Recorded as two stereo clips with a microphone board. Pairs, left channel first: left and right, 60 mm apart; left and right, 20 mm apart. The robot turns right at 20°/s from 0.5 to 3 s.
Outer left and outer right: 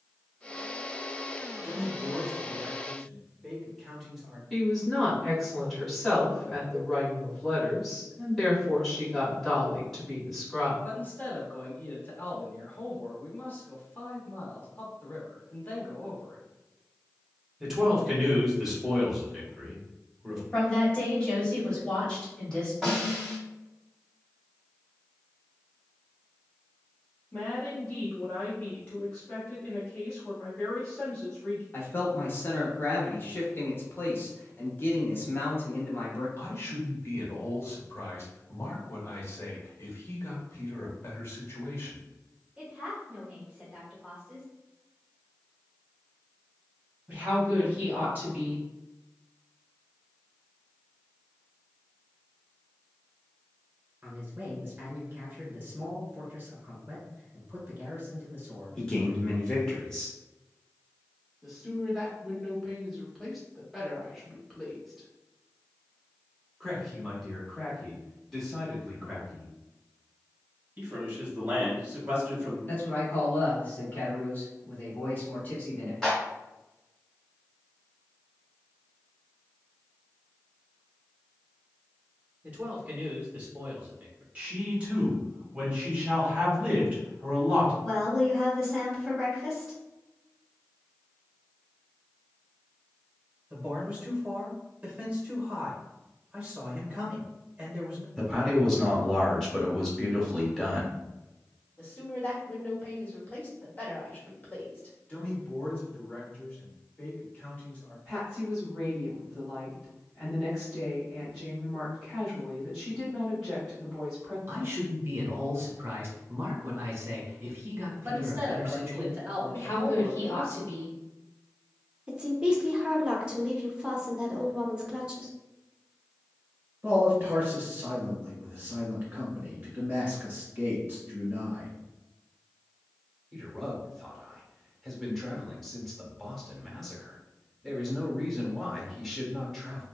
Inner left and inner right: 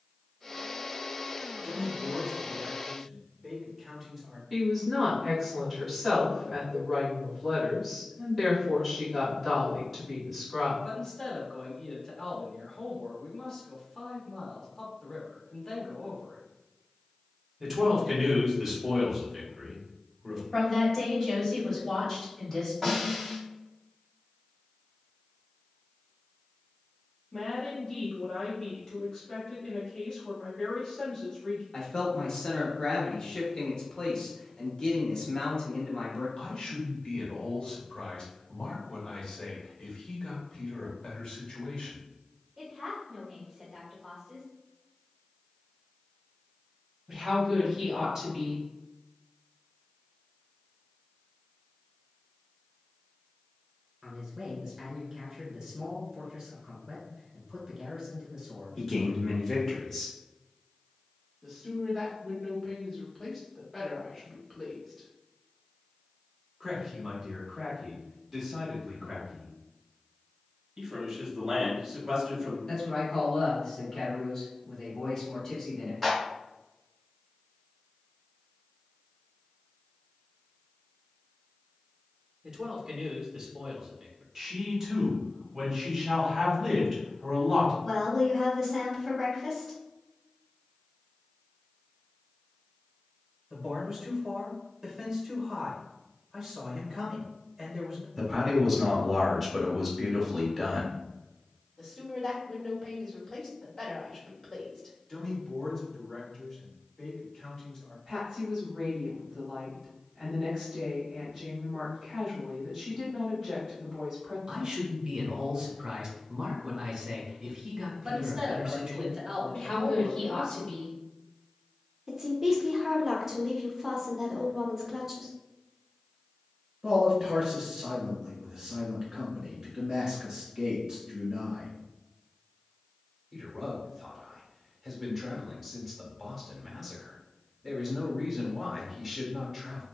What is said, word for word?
She was not excellent herself at the writing of letters, and therefore she got Dolly to be the scribe. But instead of going either to Albany or Hobart, we must go five miles up the river, and then go over it. The twelve canoes, the spoils of victory, were of From that day Josie was watched and dis Mad indeed would I be to expect it in a case where my very senses reach. I felt my center of gravity shifting its place and giddiness mounting into my brain. I shouldn't be at all surprised. Mark what I say, if he got Peter a better situation. It hath no name, said Doctor Faustus. How good he ought to be. On his way, the Spaniard captured the small fortress of Conquet and put the garrison to the sword. He gained many victories. The sooner that window pane is replaced, the better I shall be pleased. Cracky, my dear, cracky. Decidedly cracky. He furnishes the land sequestered from... That's what I call love, said Caderousse, with a voice more tipsy than it. The twelve canoes, the spoils of victory. She, too, when she shall have lived her allotted... Well, will you have the salmon for breakfast? The barn was too far, the fence too high. I saw him coming, and there was no... The patio was not large, but it was beautifully done. The sooner that window pane is replaced, the better I shall be pleased. Dummy boards of directors and fake accountings are... Patsy was radiant with delight, and the next day Aunt Jane remarked casually that she did not object to the boy's presence. I shouldn't be at all surprised. Mark what I say, if he got Peter a better situation. How good he ought to be. It seemed beastly hard luck to leave you fast in that old woman's clutches. Paul of Tarsus silently with a silent company to Damascus gates drew nigh. Peter Rugg, thought I, has been traveling since the Boston Massacre. There is no reason why he should not travel.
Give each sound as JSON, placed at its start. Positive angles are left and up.
{"t": 1.6, "sound": "a man speaking", "side_deg": 10, "distance_m": 1.1}
{"t": 4.5, "sound": "a woman speaking", "side_deg": 5, "distance_m": 1.7}
{"t": 10.8, "sound": "a man speaking", "side_deg": 30, "distance_m": 0.8}
{"t": 17.6, "sound": "a man speaking", "side_deg": -5, "distance_m": 1.2}
{"t": 20.5, "sound": "a woman speaking", "side_deg": 10, "distance_m": 2.0}
{"t": 22.8, "sound": "a snare drum", "side_deg": 5, "distance_m": 1.9}
{"t": 27.3, "sound": "a woman speaking", "side_deg": 25, "distance_m": 1.1}
{"t": 31.7, "sound": "a man speaking", "side_deg": 40, "distance_m": 0.9}
{"t": 36.4, "sound": "a man speaking", "side_deg": 45, "distance_m": 1.2}
{"t": 42.6, "sound": "a woman speaking", "side_deg": -10, "distance_m": 1.2}
{"t": 47.1, "sound": "a woman speaking", "side_deg": -30, "distance_m": 1.9}
{"t": 54.0, "sound": "a man speaking", "side_deg": -35, "distance_m": 1.7}
{"t": 58.8, "sound": "a man speaking", "side_deg": 15, "distance_m": 0.8}
{"t": 61.4, "sound": "a woman speaking", "side_deg": 0, "distance_m": 0.7}
{"t": 66.6, "sound": "a man speaking", "side_deg": 5, "distance_m": 0.9}
{"t": 70.8, "sound": "a man speaking", "side_deg": -25, "distance_m": 1.5}
{"t": 72.7, "sound": "a man speaking", "side_deg": 30, "distance_m": 1.4}
{"t": 76.0, "sound": "a clap", "side_deg": 10, "distance_m": 1.7}
{"t": 82.4, "sound": "a man speaking", "side_deg": -20, "distance_m": 0.8}
{"t": 84.3, "sound": "a man speaking", "side_deg": -20, "distance_m": 1.2}
{"t": 87.8, "sound": "a woman speaking", "side_deg": -5, "distance_m": 1.7}
{"t": 93.5, "sound": "a man speaking", "side_deg": -20, "distance_m": 1.4}
{"t": 98.2, "sound": "a man speaking", "side_deg": 10, "distance_m": 1.2}
{"t": 101.8, "sound": "a woman speaking", "side_deg": 30, "distance_m": 1.4}
{"t": 105.1, "sound": "a man speaking", "side_deg": 25, "distance_m": 1.3}
{"t": 108.0, "sound": "a woman speaking", "side_deg": 0, "distance_m": 1.5}
{"t": 114.5, "sound": "a man speaking", "side_deg": -45, "distance_m": 1.1}
{"t": 118.0, "sound": "a man speaking", "side_deg": -35, "distance_m": 1.0}
{"t": 119.5, "sound": "a woman speaking", "side_deg": 45, "distance_m": 1.1}
{"t": 122.1, "sound": "a woman speaking", "side_deg": -20, "distance_m": 0.7}
{"t": 126.8, "sound": "a man speaking", "side_deg": -35, "distance_m": 1.8}
{"t": 133.3, "sound": "a man speaking", "side_deg": 0, "distance_m": 1.0}